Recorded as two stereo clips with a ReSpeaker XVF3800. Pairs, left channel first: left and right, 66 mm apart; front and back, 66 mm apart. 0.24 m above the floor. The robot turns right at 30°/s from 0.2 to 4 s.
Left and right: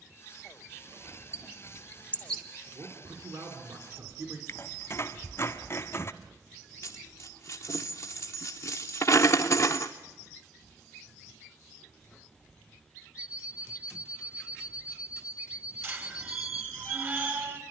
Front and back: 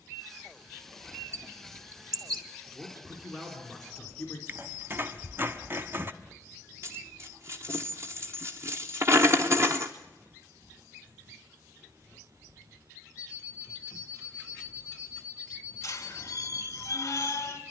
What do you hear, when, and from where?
1.3 s a bird: 135° left, 1.3 m; by 2.4 s 165° left, 1.3 m
2.7 s a man speaking: 115° right, 3.5 m; by 4.4 s 75° right, 3.5 m
4.5 s a squeak: 130° left, 0.6 m
6.8 s a dropped coin: 135° left, 1.0 m
13.2 s an alarm clock: 120° left, 2.5 m
15.8 s a squeak: 40° right, 1.5 m